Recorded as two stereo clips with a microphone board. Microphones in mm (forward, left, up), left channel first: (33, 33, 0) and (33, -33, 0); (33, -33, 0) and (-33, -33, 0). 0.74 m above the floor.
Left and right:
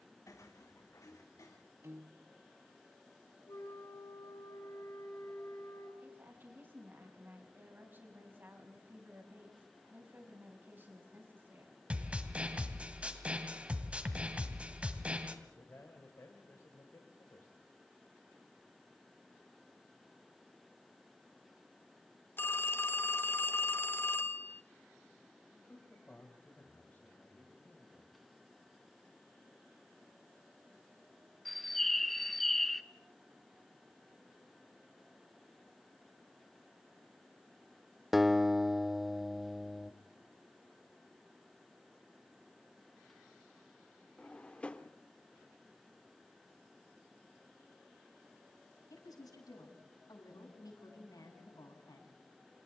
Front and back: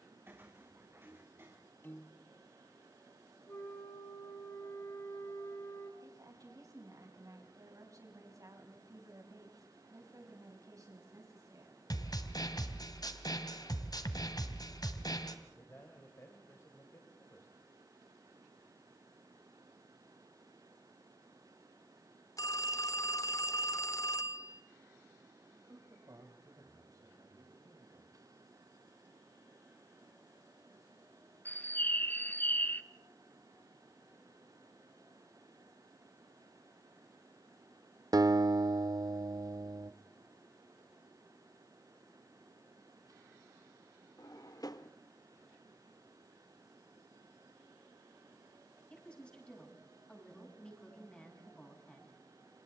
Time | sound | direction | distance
0.3 | footsteps | 125° left | 3 m
1.8 | a piano | 50° right | 0.8 m
3.5 | a flute | 55° left | 4 m
6.0 | a woman speaking | 150° right | 5.5 m
11.9 | a snare drum | 15° right | 2 m
15.4 | a man speaking | 45° left | 3 m
22.4 | a phone ringing | 35° left | 1.0 m
25.5 | a man speaking | 155° left | 5 m
31.4 | a bird | 5° left | 1.0 m
38.1 | a guitar | 175° right | 0.6 m
44.2 | a drawer | 20° left | 1.0 m
48.9 | a woman speaking | 75° left | 7 m